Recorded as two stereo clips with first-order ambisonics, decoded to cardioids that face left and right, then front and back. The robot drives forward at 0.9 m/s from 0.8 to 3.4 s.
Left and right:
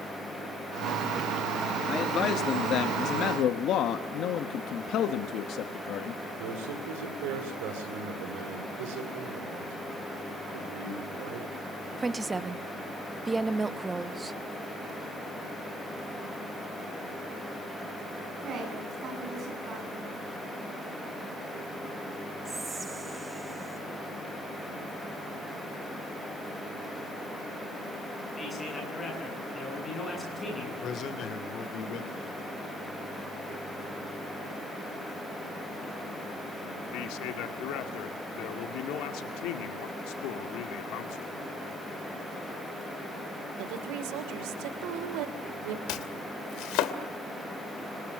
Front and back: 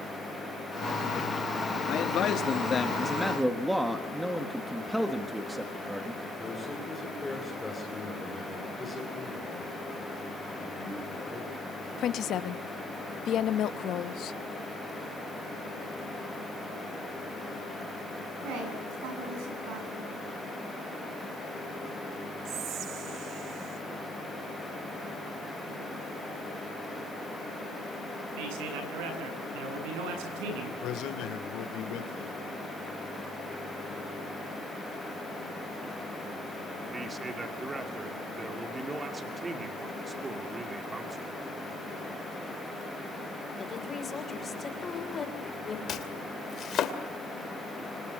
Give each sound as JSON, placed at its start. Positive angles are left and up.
{"t": 1.9, "sound": "a man speaking", "azimuth_deg": 35, "distance_m": 1.9}
{"t": 6.4, "sound": "a man speaking", "azimuth_deg": -80, "distance_m": 9.5}
{"t": 12.0, "sound": "a woman speaking", "azimuth_deg": -15, "distance_m": 0.9}
{"t": 18.4, "sound": "a woman speaking", "azimuth_deg": -150, "distance_m": 8.0}
{"t": 22.4, "sound": "whispering", "azimuth_deg": -165, "distance_m": 0.9}
{"t": 28.4, "sound": "a man speaking", "azimuth_deg": 165, "distance_m": 9.0}
{"t": 30.8, "sound": "a man speaking", "azimuth_deg": 40, "distance_m": 3.0}
{"t": 36.9, "sound": "a man speaking", "azimuth_deg": 105, "distance_m": 2.5}
{"t": 43.6, "sound": "a woman speaking", "azimuth_deg": -70, "distance_m": 2.5}
{"t": 45.9, "sound": "chopping", "azimuth_deg": 60, "distance_m": 2.5}